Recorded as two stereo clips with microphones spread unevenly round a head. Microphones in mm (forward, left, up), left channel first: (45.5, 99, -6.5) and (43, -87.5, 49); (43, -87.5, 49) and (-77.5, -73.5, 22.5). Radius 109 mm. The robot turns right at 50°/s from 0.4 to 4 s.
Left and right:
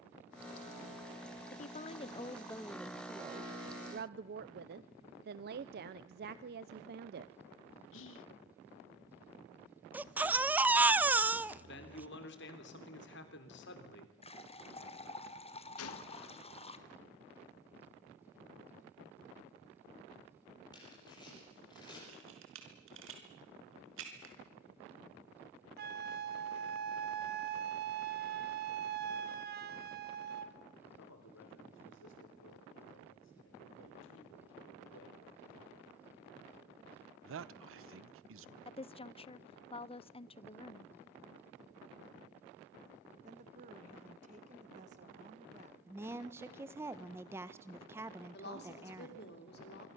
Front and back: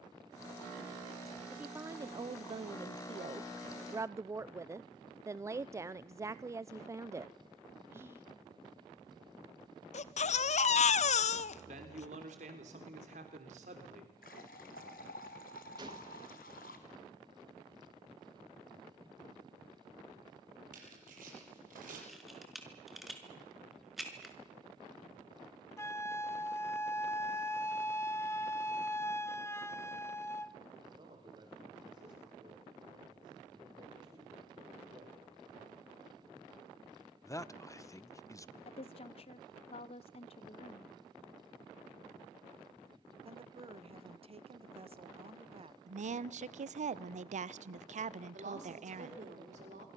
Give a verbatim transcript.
If you find an old bone and peeled, rub the wart with it, then lay it down exactly as you found it. Then you will understand that something has happened suddenly. That, I think, is... At this juncture, Baldos entered the room. Then the crew, having taken the vessel on her back... The man shook his head when they dashed into the cabin and told their errand.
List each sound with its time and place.
1.5 s a woman speaking: 100° left, 0.6 m; by 7.3 s 135° right, 0.6 m
7.9 s whispering: 100° left, 0.6 m
9.9 s a baby crying: 15° right, 0.7 m
11.7 s a man speaking: 125° left, 3 m
14.2 s a running tap: 30° left, 1.9 m
15.8 s a gunshot: 100° left, 0.8 m
20.7 s tearing paper: 165° left, 8.5 m
22.1 s a camera shutter: 95° right, 4.5 m
25.8 s a flute: 70° right, 1.4 m
31.0 s a man speaking: 110° left, 6 m
37.2 s a man speaking: 75° right, 1.2 m
38.6 s a woman speaking: 45° left, 0.6 m
43.2 s a woman speaking: 150° right, 1.4 m
45.9 s a woman speaking: 170° right, 0.9 m
48.3 s a woman speaking: 130° left, 3.5 m